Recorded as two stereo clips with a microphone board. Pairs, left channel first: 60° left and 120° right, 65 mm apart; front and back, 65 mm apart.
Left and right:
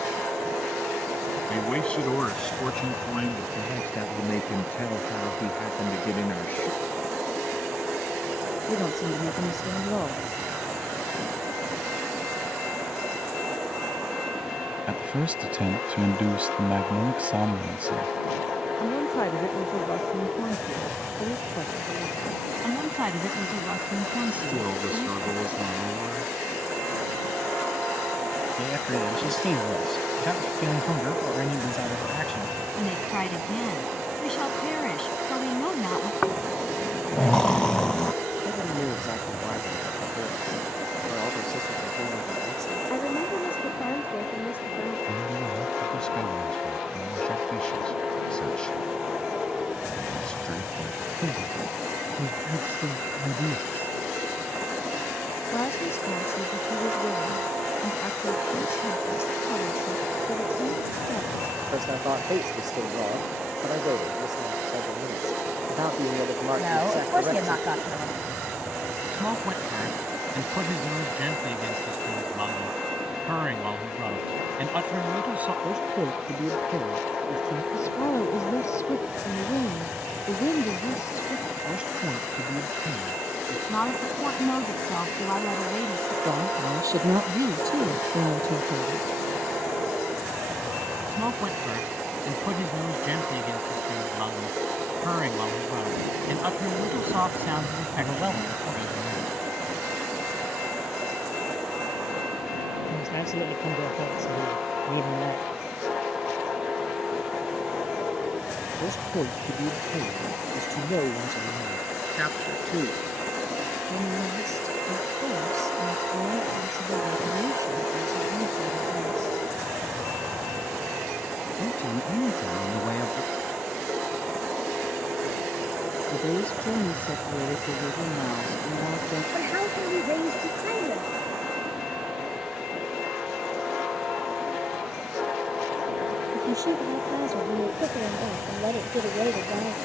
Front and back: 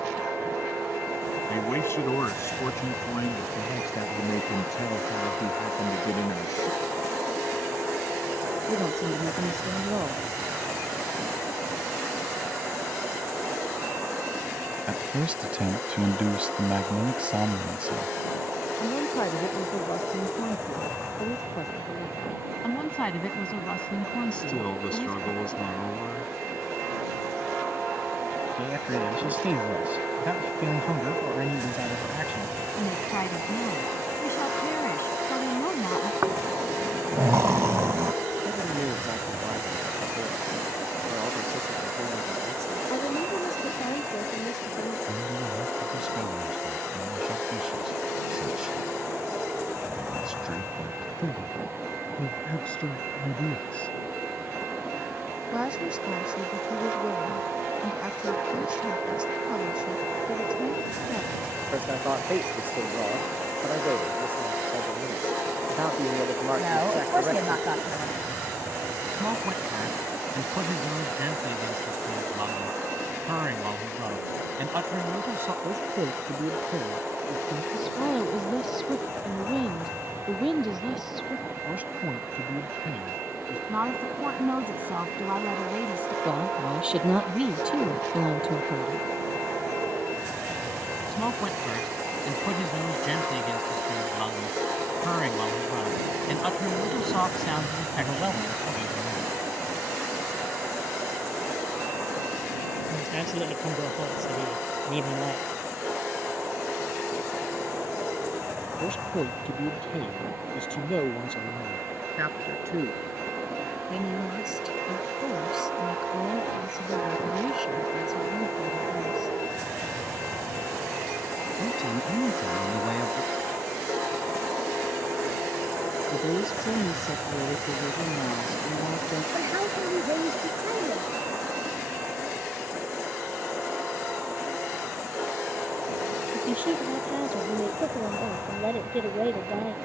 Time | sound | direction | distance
1.5 | a man speaking | 5° left | ?
3.5 | a man speaking | straight ahead | ?
8.7 | a woman speaking | 150° left | ?
14.9 | a man speaking | 150° right | ?
18.8 | a woman speaking | 25° left | ?
22.6 | a woman speaking | 60° right | ?
24.3 | a man speaking | 65° right | ?
28.6 | a man speaking | 140° left | ?
32.8 | a woman speaking | 15° right | ?
36.2 | snoring | 135° left | ?
38.5 | a man speaking | 140° left | ?
42.9 | a woman speaking | 5° left | ?
45.1 | a man speaking | 115° left | ?
51.2 | a man speaking | 70° right | ?
55.5 | a woman speaking | 110° left | ?
61.6 | a man speaking | 120° right | ?
66.6 | a woman speaking | 160° right | ?
69.1 | a man speaking | 170° right | ?
75.6 | a man speaking | 165° left | ?
77.7 | a woman speaking | 95° left | ?
81.7 | a man speaking | 170° right | ?
83.7 | a woman speaking | 130° left | ?
86.2 | a woman speaking | 105° right | ?
91.1 | a man speaking | 80° right | ?
98.0 | a man speaking | 165° right | ?
102.9 | a man speaking | 95° left | ?
108.8 | a man speaking | 75° left | ?
112.2 | a man speaking | 150° left | ?
113.9 | a woman speaking | 100° right | ?
121.6 | a man speaking | 90° left | ?
126.1 | a woman speaking | 5° right | ?
129.3 | a woman speaking | 165° right | ?
136.3 | a woman speaking | 115° right | ?